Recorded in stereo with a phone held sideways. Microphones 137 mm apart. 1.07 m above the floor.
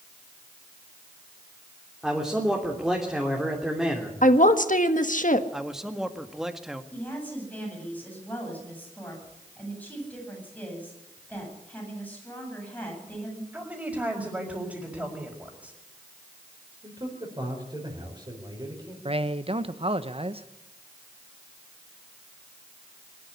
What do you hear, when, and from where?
2.0 s a man speaking: 5° right (ahead or behind), 3 m
4.2 s a woman speaking: 75° left (ahead or behind), 1.6 m
5.5 s a man speaking: 5° right (ahead or behind), 1.7 m
6.9 s a woman speaking: 10° left (ahead or behind), 9 m
13.5 s a woman speaking: 10° right (ahead or behind), 5 m
16.8 s a man speaking: 30° right (ahead or behind), 4.5 m
19.1 s a man speaking: 45° right (ahead or behind), 1.0 m